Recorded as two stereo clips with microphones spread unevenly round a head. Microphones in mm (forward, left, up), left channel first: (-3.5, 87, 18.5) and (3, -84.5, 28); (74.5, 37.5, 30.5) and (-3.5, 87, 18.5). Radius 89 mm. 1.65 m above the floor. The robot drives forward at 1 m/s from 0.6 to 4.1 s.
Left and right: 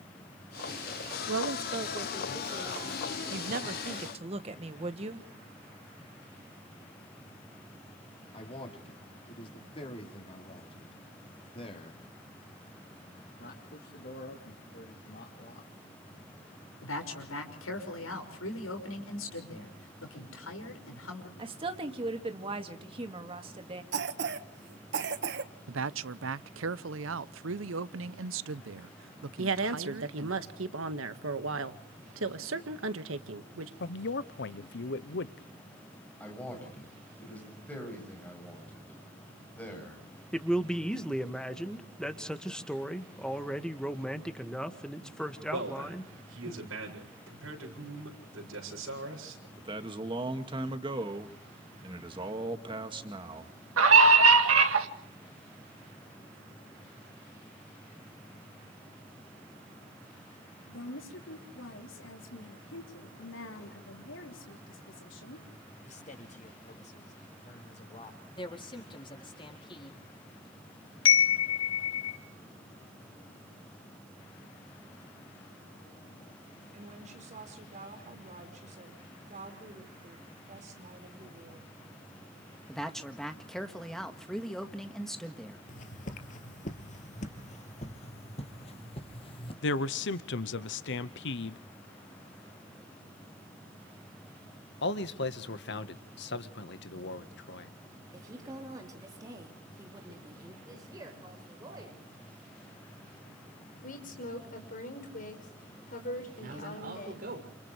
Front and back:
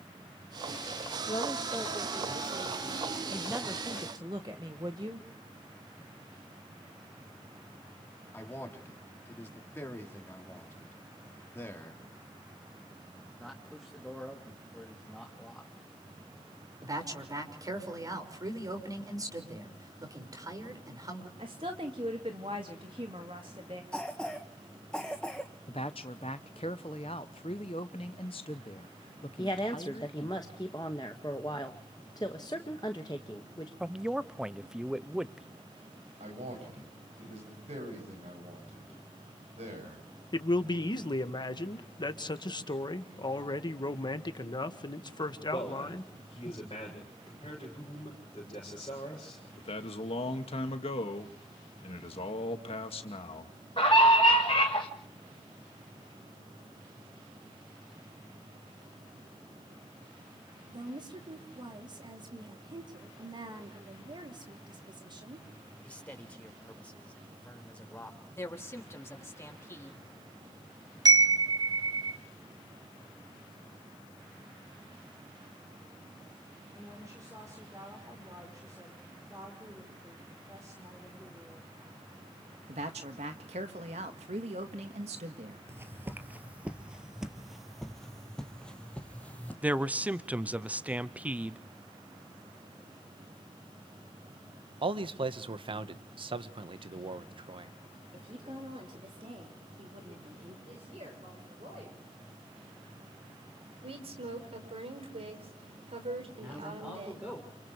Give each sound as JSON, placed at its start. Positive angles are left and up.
{"t": 1.3, "sound": "a woman speaking", "azimuth_deg": -80, "distance_m": 0.5}
{"t": 3.3, "sound": "a woman speaking", "azimuth_deg": -120, "distance_m": 1.1}
{"t": 8.3, "sound": "a man speaking", "azimuth_deg": 30, "distance_m": 4.0}
{"t": 13.4, "sound": "a man speaking", "azimuth_deg": 50, "distance_m": 3.0}
{"t": 16.8, "sound": "a woman speaking", "azimuth_deg": 100, "distance_m": 6.0}
{"t": 21.4, "sound": "a woman speaking", "azimuth_deg": -150, "distance_m": 2.0}
{"t": 23.9, "sound": "a cough", "azimuth_deg": -115, "distance_m": 1.7}
{"t": 25.7, "sound": "a woman speaking", "azimuth_deg": -85, "distance_m": 0.7}
{"t": 29.4, "sound": "a woman speaking", "azimuth_deg": -100, "distance_m": 1.7}
{"t": 33.8, "sound": "a man speaking", "azimuth_deg": 65, "distance_m": 0.9}
{"t": 36.2, "sound": "a man speaking", "azimuth_deg": 175, "distance_m": 8.5}
{"t": 40.3, "sound": "a man speaking", "azimuth_deg": 5, "distance_m": 1.9}
{"t": 45.5, "sound": "a man speaking", "azimuth_deg": -95, "distance_m": 7.0}
{"t": 49.6, "sound": "a man speaking", "azimuth_deg": -25, "distance_m": 2.0}
{"t": 53.8, "sound": "a scream", "azimuth_deg": -95, "distance_m": 1.8}
{"t": 60.7, "sound": "a woman speaking", "azimuth_deg": 110, "distance_m": 3.5}
{"t": 65.8, "sound": "a man speaking", "azimuth_deg": 40, "distance_m": 5.0}
{"t": 68.4, "sound": "a man speaking", "azimuth_deg": 30, "distance_m": 4.0}
{"t": 71.0, "sound": "a chime", "azimuth_deg": 100, "distance_m": 1.7}
{"t": 76.7, "sound": "a woman speaking", "azimuth_deg": -140, "distance_m": 5.0}
{"t": 82.7, "sound": "a woman speaking", "azimuth_deg": 180, "distance_m": 1.7}
{"t": 85.7, "sound": "footsteps", "azimuth_deg": 90, "distance_m": 1.9}
{"t": 89.6, "sound": "a man speaking", "azimuth_deg": 75, "distance_m": 0.8}
{"t": 94.8, "sound": "a man speaking", "azimuth_deg": 120, "distance_m": 1.4}
{"t": 98.1, "sound": "a woman speaking", "azimuth_deg": -160, "distance_m": 4.0}
{"t": 100.7, "sound": "a woman speaking", "azimuth_deg": -160, "distance_m": 8.0}
{"t": 103.8, "sound": "a woman speaking", "azimuth_deg": 135, "distance_m": 5.5}
{"t": 106.4, "sound": "a man speaking", "azimuth_deg": -130, "distance_m": 7.5}